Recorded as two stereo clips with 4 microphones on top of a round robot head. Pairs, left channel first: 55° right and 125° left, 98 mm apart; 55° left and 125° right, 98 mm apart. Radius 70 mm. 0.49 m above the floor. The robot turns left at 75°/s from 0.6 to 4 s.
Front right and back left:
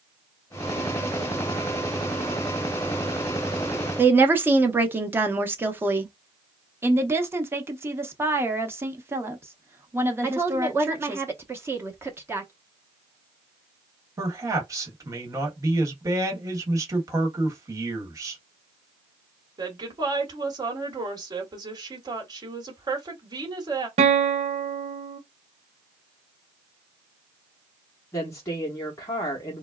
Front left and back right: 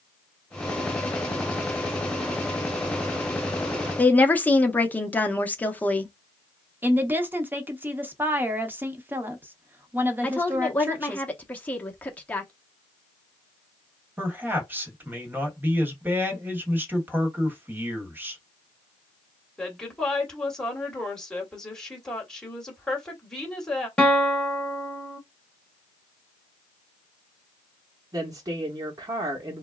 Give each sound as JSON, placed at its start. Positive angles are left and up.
{"t": 4.0, "sound": "a woman speaking", "azimuth_deg": 100, "distance_m": 0.7}
{"t": 6.8, "sound": "a woman speaking", "azimuth_deg": 175, "distance_m": 0.8}
{"t": 10.2, "sound": "a woman speaking", "azimuth_deg": 105, "distance_m": 1.0}
{"t": 14.2, "sound": "a man speaking", "azimuth_deg": 170, "distance_m": 1.2}
{"t": 19.6, "sound": "a woman speaking", "azimuth_deg": 135, "distance_m": 1.4}
{"t": 24.0, "sound": "a guitar", "azimuth_deg": 135, "distance_m": 0.6}
{"t": 28.1, "sound": "a woman speaking", "azimuth_deg": -95, "distance_m": 0.9}